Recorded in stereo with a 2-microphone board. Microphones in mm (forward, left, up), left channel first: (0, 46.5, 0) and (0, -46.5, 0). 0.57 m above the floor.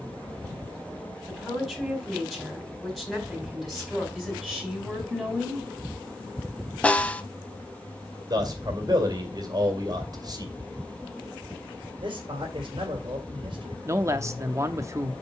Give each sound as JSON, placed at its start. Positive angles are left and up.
{"t": 1.3, "sound": "a woman speaking", "side_deg": 0, "distance_m": 4.0}
{"t": 4.2, "sound": "a woman speaking", "side_deg": -10, "distance_m": 4.0}
{"t": 6.8, "sound": "a snare drum", "side_deg": 15, "distance_m": 0.8}
{"t": 8.3, "sound": "a man speaking", "side_deg": -45, "distance_m": 2.0}
{"t": 12.0, "sound": "a man speaking", "side_deg": -60, "distance_m": 2.5}
{"t": 13.9, "sound": "a man speaking", "side_deg": -30, "distance_m": 0.7}